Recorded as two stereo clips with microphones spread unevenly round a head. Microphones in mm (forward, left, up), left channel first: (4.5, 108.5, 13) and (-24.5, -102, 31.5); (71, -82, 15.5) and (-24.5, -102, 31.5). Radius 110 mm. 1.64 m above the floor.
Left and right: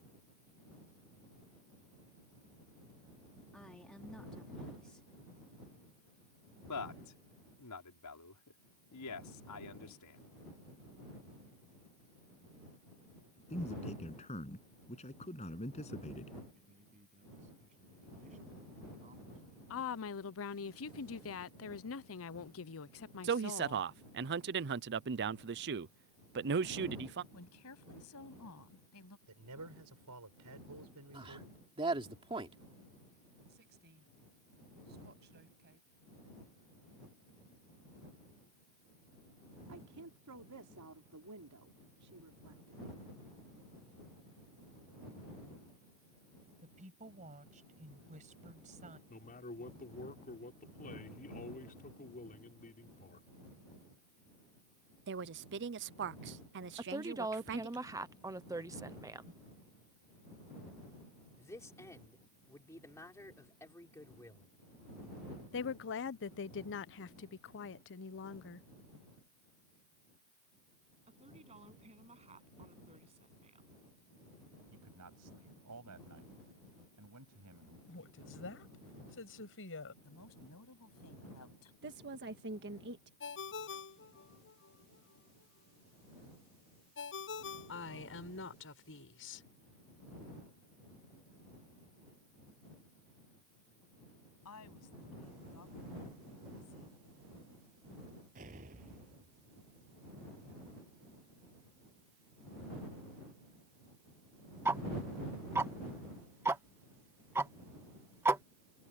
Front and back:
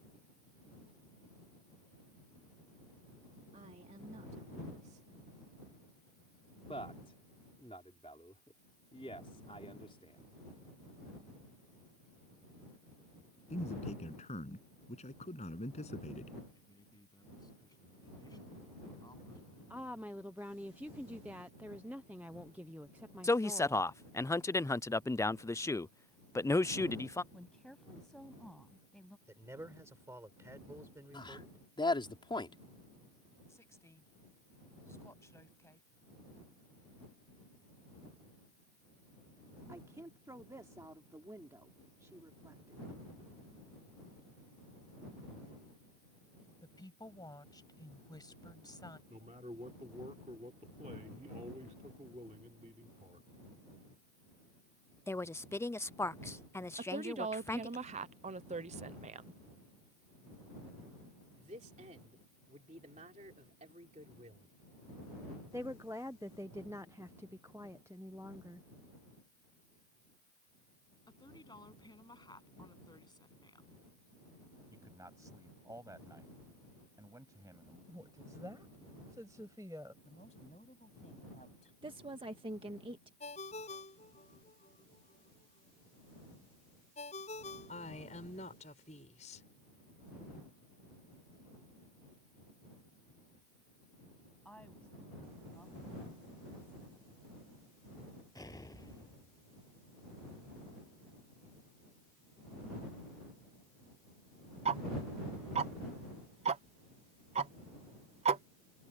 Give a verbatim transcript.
I am not Japanese. But, nodded Balu, yes, I understand. Things have taken a turn, which I could not have anticipated. Ah, my little brownie, if you can do that, there is nothing I won't give you except my soul. So he set off, and hunted and hunted up and down for the shoe, but no shoe did he find. When carefully sewn on, they look... That never has a fall of tadpoles been reported? That is the point. sixteen. Squatch okay. I can't throw this out of the window, she reflected. The people watched in whispered silence. No matter what the work or what the play, he always took a willing and leading part. There was a spitting of sparks, and the stranger a thirty dollar Panama hat on a thirty cent man. This end would be the matter of every goodwill. They were glad that they did not have to be quiet any longer. A thirty dollar Panama hat on a thirty cent man. He could not sleep all that night, and went to him and... What is that? Said Sophia. The most notable thing about... This was, I think, an eight... I am not of these. I was thinking of...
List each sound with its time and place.
3.5 s a woman speaking: 170° left
6.7 s a man speaking: 75° left
13.5 s a man speaking: 20° left
16.6 s a man speaking: 40° right
19.7 s a woman speaking: 110° left
23.2 s a man speaking: 55° right
27.3 s a woman speaking: 100° left
29.3 s a man speaking: 105° right
31.1 s a man speaking: 30° right
33.5 s a woman speaking: 50° right
39.7 s a woman speaking: 110° right
46.6 s a woman speaking: 40° right
49.1 s a man speaking: 135° left
55.1 s a woman speaking: 55° right
56.8 s a woman speaking: 175° right
61.4 s a man speaking: 160° left
65.5 s a woman speaking: 120° left
71.1 s a woman speaking: 35° right
74.7 s a man speaking: 115° right
77.9 s a woman speaking: 115° left
80.0 s a man speaking: 60° left
81.8 s a woman speaking: 140° right
83.2 s a ringtone: 45° left
87.7 s a woman speaking: 45° left
94.5 s a woman speaking: 100° left
98.3 s an explosion: 40° right
104.7 s ticking: 175° right